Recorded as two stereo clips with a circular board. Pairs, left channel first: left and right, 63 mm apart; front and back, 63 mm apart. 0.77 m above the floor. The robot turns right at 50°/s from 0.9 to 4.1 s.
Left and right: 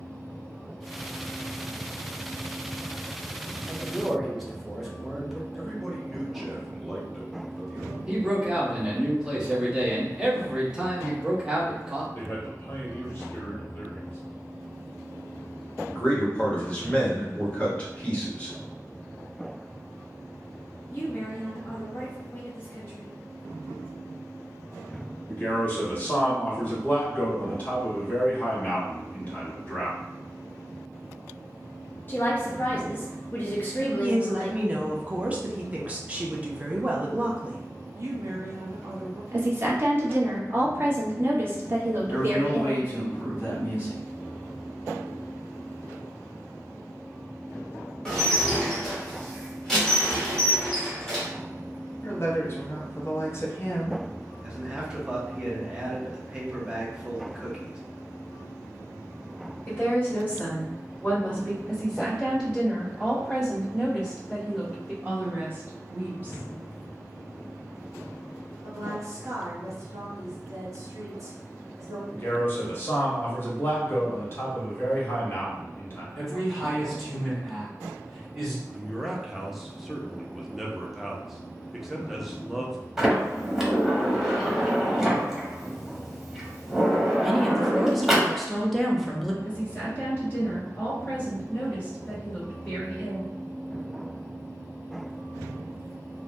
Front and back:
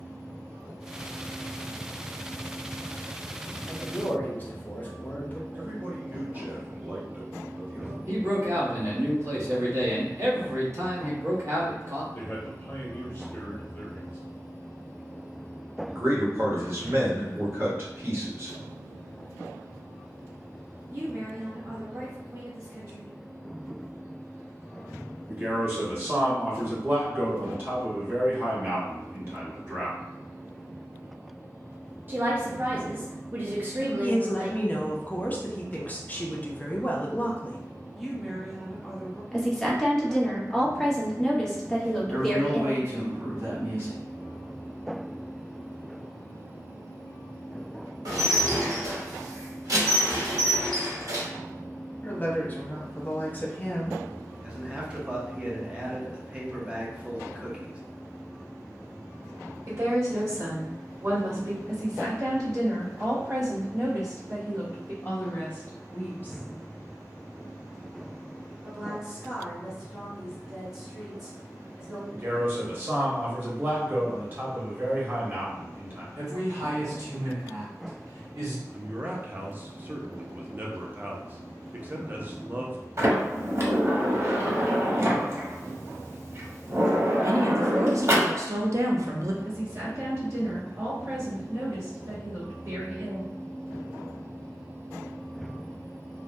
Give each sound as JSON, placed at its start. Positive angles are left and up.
{"t": 3.7, "sound": "a man speaking", "azimuth_deg": -20, "distance_m": 0.6}
{"t": 5.5, "sound": "a man speaking", "azimuth_deg": 180, "distance_m": 0.7}
{"t": 8.1, "sound": "a man speaking", "azimuth_deg": -165, "distance_m": 1.0}
{"t": 12.1, "sound": "a man speaking", "azimuth_deg": 40, "distance_m": 0.5}
{"t": 15.9, "sound": "a man speaking", "azimuth_deg": 155, "distance_m": 1.1}
{"t": 20.9, "sound": "a woman speaking", "azimuth_deg": 145, "distance_m": 0.7}
{"t": 25.3, "sound": "a man speaking", "azimuth_deg": 145, "distance_m": 1.4}
{"t": 32.1, "sound": "a woman speaking", "azimuth_deg": 135, "distance_m": 0.5}
{"t": 34.0, "sound": "a woman speaking", "azimuth_deg": -40, "distance_m": 0.5}
{"t": 38.0, "sound": "a woman speaking", "azimuth_deg": -90, "distance_m": 0.8}
{"t": 39.3, "sound": "a woman speaking", "azimuth_deg": -80, "distance_m": 0.9}
{"t": 42.1, "sound": "a man speaking", "azimuth_deg": 140, "distance_m": 1.6}
{"t": 48.0, "sound": "dishes clattering", "azimuth_deg": 170, "distance_m": 1.3}
{"t": 52.0, "sound": "a woman speaking", "azimuth_deg": 55, "distance_m": 0.6}
{"t": 54.4, "sound": "a man speaking", "azimuth_deg": -140, "distance_m": 0.7}
{"t": 59.7, "sound": "a woman speaking", "azimuth_deg": 150, "distance_m": 1.7}
{"t": 61.6, "sound": "a woman speaking", "azimuth_deg": 165, "distance_m": 1.9}
{"t": 65.0, "sound": "a woman speaking", "azimuth_deg": -45, "distance_m": 1.1}
{"t": 68.6, "sound": "a woman speaking", "azimuth_deg": -100, "distance_m": 1.0}
{"t": 72.1, "sound": "a man speaking", "azimuth_deg": 135, "distance_m": 1.0}
{"t": 76.2, "sound": "a man speaking", "azimuth_deg": 175, "distance_m": 2.0}
{"t": 78.7, "sound": "a man speaking", "azimuth_deg": -175, "distance_m": 0.5}
{"t": 83.0, "sound": "a sliding door", "azimuth_deg": -170, "distance_m": 0.7}
{"t": 87.2, "sound": "a woman speaking", "azimuth_deg": 180, "distance_m": 0.6}
{"t": 89.4, "sound": "a woman speaking", "azimuth_deg": 150, "distance_m": 1.9}